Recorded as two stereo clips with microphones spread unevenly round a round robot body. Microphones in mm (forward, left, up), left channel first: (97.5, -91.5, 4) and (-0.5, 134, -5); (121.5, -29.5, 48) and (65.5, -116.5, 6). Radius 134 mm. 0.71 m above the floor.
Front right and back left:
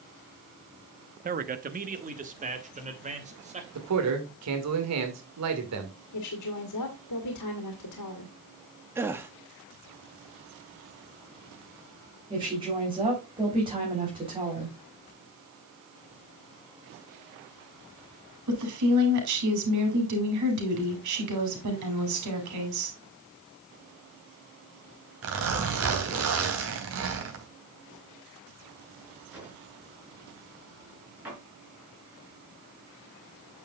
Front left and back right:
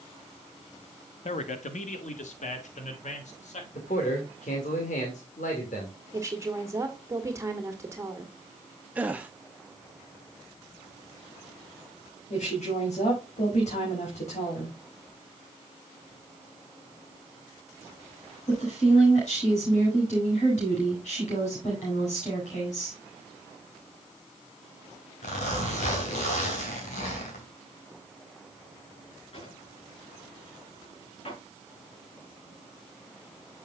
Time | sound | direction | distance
1.2 | a man speaking | 80° left | 0.9 m
3.8 | a man speaking | 100° left | 2 m
6.1 | a woman speaking | 70° right | 1.6 m
8.9 | a gasp | 170° right | 0.6 m
12.3 | a woman speaking | 45° left | 4 m
18.5 | a woman speaking | 115° left | 4.5 m
25.2 | a zipper | 85° left | 3 m
29.0 | a drawer | 30° left | 5.5 m